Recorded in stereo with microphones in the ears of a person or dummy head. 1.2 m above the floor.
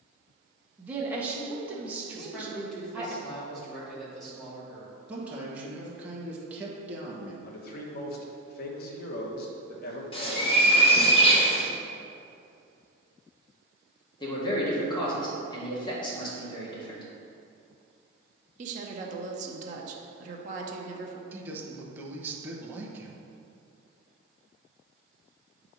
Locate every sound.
0.8 s a woman speaking: 5° right (ahead or behind), 1.4 m
2.1 s a man speaking: 5° left (ahead or behind), 2.5 m
5.1 s a man speaking: 5° right (ahead or behind), 1.2 m
7.4 s a man speaking: 60° left (ahead or behind), 1.1 m
10.1 s a bird: 35° left (ahead or behind), 1.3 m
14.2 s a man speaking: 30° left (ahead or behind), 1.7 m
18.6 s a woman speaking: 35° right (ahead or behind), 0.7 m
21.3 s a man speaking: 5° right (ahead or behind), 0.9 m